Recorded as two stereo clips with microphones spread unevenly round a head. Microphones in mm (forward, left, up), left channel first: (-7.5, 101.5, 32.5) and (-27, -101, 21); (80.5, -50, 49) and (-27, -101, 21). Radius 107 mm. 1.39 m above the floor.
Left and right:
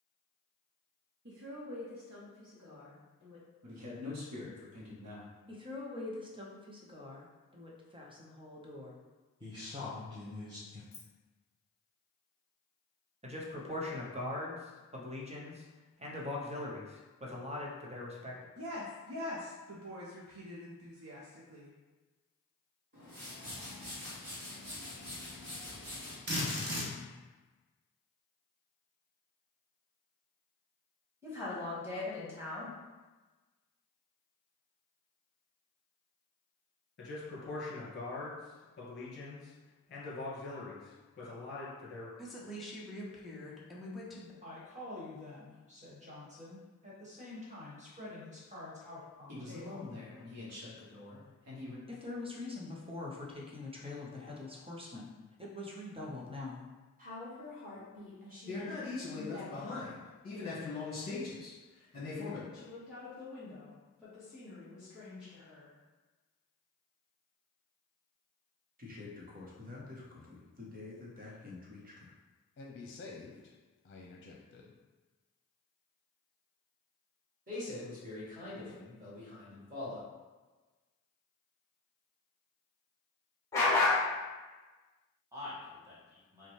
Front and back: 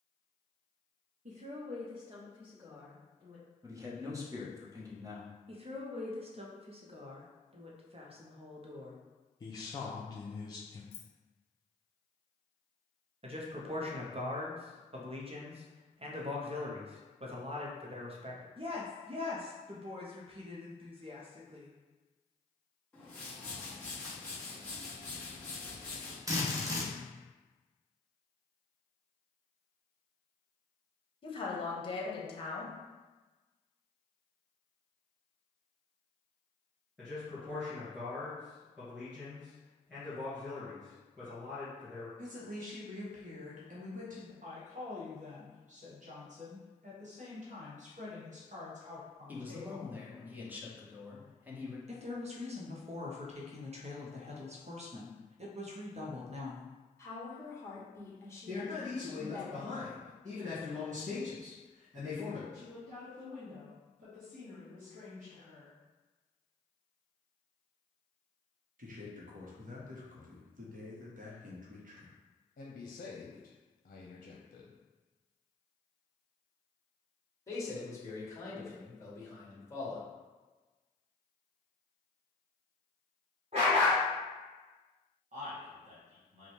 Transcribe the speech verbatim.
He threw away the stump of his cigar and went. But he had no spirit for painting now. He threw away the stump of his cigar and went to fasten the hall door. He sobbed in his empty. A just proportion of guards, of legions, and of auxiliaries was allotted to their respective. Yes, yes, the boys repeated enthusiastically. You've had a long day in town. A just proportion of guards, of legions, and of auxiliaries was allotted to their. Presently she reappeared, and we went to. I call you then, said Johnson, at the same time spreading his cards out upon the table. He was alone there when he had shut the door, and he. Re- if there was reason before for taking the trail of the headless horseman, it was redoubled now. How her heart beat as she. They are not easily left behind, even after long stages, and they form it. She looked out of the window, but the scenery was strange to her. She shaped her course without difficulty the day that that hint reached her. And be saved, I interjected. They said it was very kind of him, fell behind and followed. I know that beat my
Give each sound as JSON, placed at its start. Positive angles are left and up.
{"t": 1.2, "sound": "a woman speaking", "azimuth_deg": -135, "distance_m": 0.6}
{"t": 3.6, "sound": "a man speaking", "azimuth_deg": -90, "distance_m": 0.9}
{"t": 5.5, "sound": "a woman speaking", "azimuth_deg": -155, "distance_m": 0.7}
{"t": 9.4, "sound": "a man speaking", "azimuth_deg": -25, "distance_m": 0.6}
{"t": 10.9, "sound": "keys jangling", "azimuth_deg": 10, "distance_m": 0.5}
{"t": 13.2, "sound": "a man speaking", "azimuth_deg": -150, "distance_m": 0.7}
{"t": 18.6, "sound": "a woman speaking", "azimuth_deg": -110, "distance_m": 0.6}
{"t": 22.9, "sound": "a whoosh", "azimuth_deg": -50, "distance_m": 1.7}
{"t": 26.3, "sound": "a drill", "azimuth_deg": -90, "distance_m": 0.9}
{"t": 31.2, "sound": "a woman speaking", "azimuth_deg": -15, "distance_m": 1.1}
{"t": 37.0, "sound": "a man speaking", "azimuth_deg": 130, "distance_m": 1.7}
{"t": 42.2, "sound": "a woman speaking", "azimuth_deg": 175, "distance_m": 0.8}
{"t": 44.4, "sound": "a woman speaking", "azimuth_deg": -150, "distance_m": 1.3}
{"t": 49.3, "sound": "a man speaking", "azimuth_deg": -75, "distance_m": 1.2}
{"t": 51.9, "sound": "a woman speaking", "azimuth_deg": -155, "distance_m": 0.8}
{"t": 57.0, "sound": "a woman speaking", "azimuth_deg": -40, "distance_m": 1.3}
{"t": 58.5, "sound": "a man speaking", "azimuth_deg": 135, "distance_m": 1.6}
{"t": 62.5, "sound": "a woman speaking", "azimuth_deg": 175, "distance_m": 1.3}
{"t": 68.8, "sound": "a man speaking", "azimuth_deg": -145, "distance_m": 0.9}
{"t": 72.6, "sound": "a man speaking", "azimuth_deg": 45, "distance_m": 0.6}
{"t": 77.5, "sound": "a man speaking", "azimuth_deg": -40, "distance_m": 1.8}
{"t": 83.5, "sound": "a dog barking", "azimuth_deg": 150, "distance_m": 1.0}
{"t": 85.3, "sound": "a man speaking", "azimuth_deg": -170, "distance_m": 1.8}